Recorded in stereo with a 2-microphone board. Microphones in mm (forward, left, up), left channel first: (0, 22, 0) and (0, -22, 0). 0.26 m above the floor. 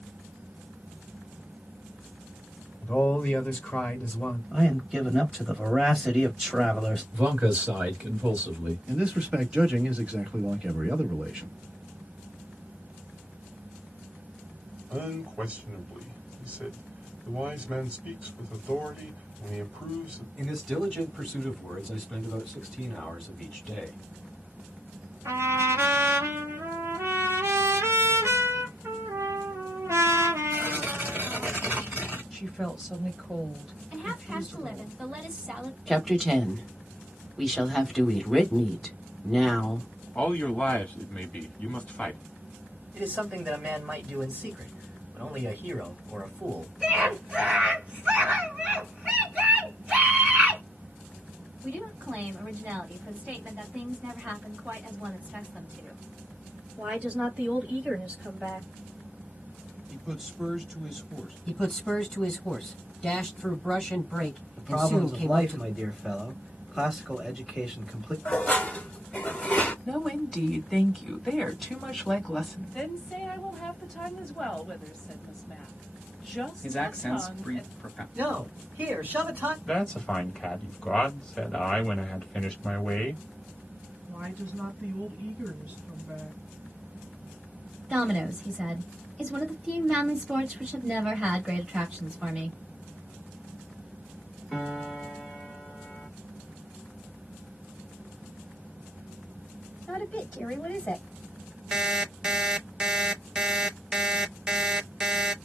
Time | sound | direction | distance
2.8 | a man speaking | 25° left (ahead or behind) | 1.0 m
4.5 | a man speaking | 5° right (ahead or behind) | 0.9 m
7.1 | a man speaking | 35° right (ahead or behind) | 1.6 m
8.9 | a man speaking | 25° right (ahead or behind) | 1.2 m
14.9 | a man speaking | 30° right (ahead or behind) | 1.6 m
20.4 | a man speaking | 5° right (ahead or behind) | 1.6 m
25.2 | a trumpet | 85° right | 0.9 m
30.5 | tearing paper | 35° right (ahead or behind) | 1.5 m
32.3 | a woman speaking | 15° right (ahead or behind) | 1.0 m
33.9 | a woman speaking | 20° right (ahead or behind) | 1.3 m
35.9 | a woman speaking | centre (ahead or behind) | 1.0 m
40.1 | a man speaking | 30° left (ahead or behind) | 1.1 m
42.9 | a man speaking | 35° right (ahead or behind) | 1.7 m
46.8 | a scream | 25° right (ahead or behind) | 1.7 m
51.6 | a woman speaking | 35° right (ahead or behind) | 1.5 m
56.8 | a woman speaking | 25° right (ahead or behind) | 1.3 m
59.9 | a man speaking | 5° right (ahead or behind) | 0.9 m
61.5 | a man speaking | 15° left (ahead or behind) | 1.6 m
64.6 | a man speaking | 10° right (ahead or behind) | 1.0 m
68.2 | dishes clattering | 30° left (ahead or behind) | 0.8 m
69.8 | a woman speaking | 5° right (ahead or behind) | 1.2 m
72.7 | a woman speaking | 15° left (ahead or behind) | 1.3 m
76.6 | a man speaking | 20° left (ahead or behind) | 1.2 m
78.2 | a man speaking | 40° right (ahead or behind) | 1.5 m
79.7 | a man speaking | 20° left (ahead or behind) | 0.9 m
84.1 | a woman speaking | 30° right (ahead or behind) | 2.0 m
87.9 | a woman speaking | 20° right (ahead or behind) | 1.4 m
94.5 | a piano | 15° right (ahead or behind) | 1.5 m
99.9 | a woman speaking | 30° left (ahead or behind) | 1.1 m
101.7 | an alarm clock | 15° right (ahead or behind) | 0.5 m